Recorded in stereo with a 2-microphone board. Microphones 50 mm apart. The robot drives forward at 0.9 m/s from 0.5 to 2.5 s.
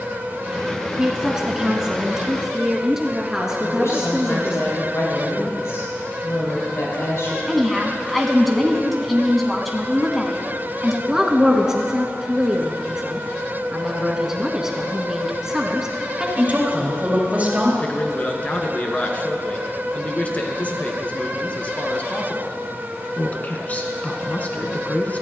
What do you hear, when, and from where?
1.0 s a woman speaking: 15° right (ahead or behind), 1.3 m; by 4.6 s 10° right (ahead or behind), 2.5 m
3.6 s a woman speaking: 75° left (ahead or behind), 5.5 m
7.5 s a woman speaking: centre (ahead or behind), 1.5 m
11.1 s a woman speaking: 10° right (ahead or behind), 1.8 m
16.4 s a woman speaking: 30° right (ahead or behind), 3 m
17.8 s a man speaking: 30° left (ahead or behind), 1.5 m
23.2 s a woman speaking: 35° left (ahead or behind), 1.3 m